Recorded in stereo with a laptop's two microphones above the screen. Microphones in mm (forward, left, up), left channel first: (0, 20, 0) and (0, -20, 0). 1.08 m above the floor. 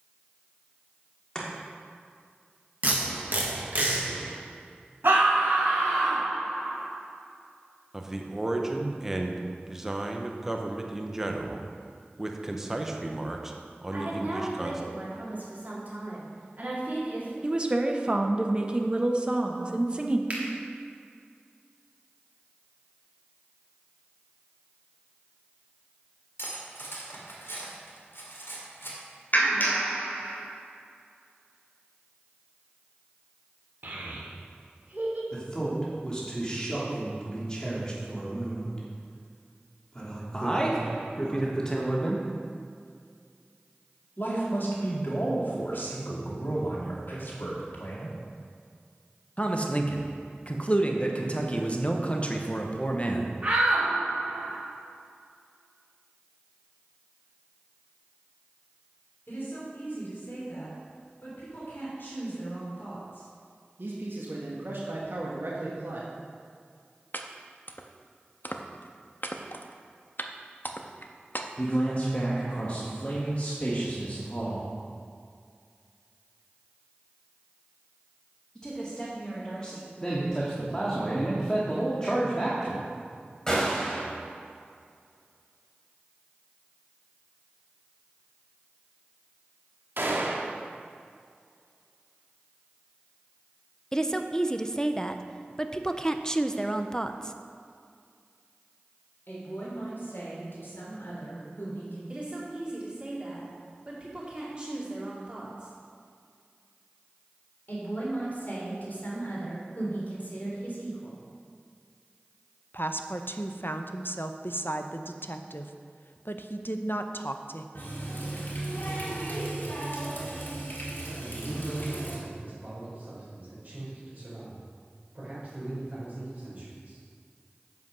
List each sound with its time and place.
1.4 s chopping: 15° left (ahead or behind), 1.5 m
2.8 s tape being pulled: 50° right (ahead or behind), 1.5 m
5.0 s a scream: 70° right (ahead or behind), 3.5 m
7.9 s a man speaking: 15° right (ahead or behind), 0.7 m
13.9 s a woman speaking: 45° right (ahead or behind), 3 m
17.4 s a woman speaking: 25° right (ahead or behind), 1.1 m
20.3 s a finger snap: 45° right (ahead or behind), 1.4 m
26.4 s cutlery clinking: 80° left, 1.9 m
29.3 s a clap: 55° left (ahead or behind), 3 m
33.8 s a child speaking: 50° right (ahead or behind), 3 m
35.3 s a man speaking: 25° left (ahead or behind), 3 m
40.3 s a man speaking: 20° left (ahead or behind), 1.5 m
44.2 s a man speaking: 55° left (ahead or behind), 2 m
49.4 s a man speaking: 30° left (ahead or behind), 0.8 m
53.4 s a shout: 40° right (ahead or behind), 1.4 m
59.3 s a woman speaking: 70° left (ahead or behind), 3 m
63.8 s a man speaking: 70° right (ahead or behind), 1.5 m
67.1 s chopping: 55° left (ahead or behind), 0.6 m
71.6 s a man speaking: 40° left (ahead or behind), 1.7 m
78.5 s a woman speaking: 15° left (ahead or behind), 1.3 m
80.0 s a man speaking: 20° left (ahead or behind), 1.8 m
83.5 s a gunshot: 20° left (ahead or behind), 3 m
90.0 s a gunshot: 70° right (ahead or behind), 1.0 m
93.9 s a woman speaking: 20° left (ahead or behind), 0.5 m
99.3 s a woman speaking: 70° left (ahead or behind), 4 m
102.1 s a woman speaking: 35° right (ahead or behind), 2.5 m
107.7 s a woman speaking: 55° left (ahead or behind), 3.5 m
112.7 s a woman speaking: 65° left (ahead or behind), 0.6 m
117.8 s a running tap: 60° left (ahead or behind), 1.7 m
121.2 s a man speaking: 35° right (ahead or behind), 4 m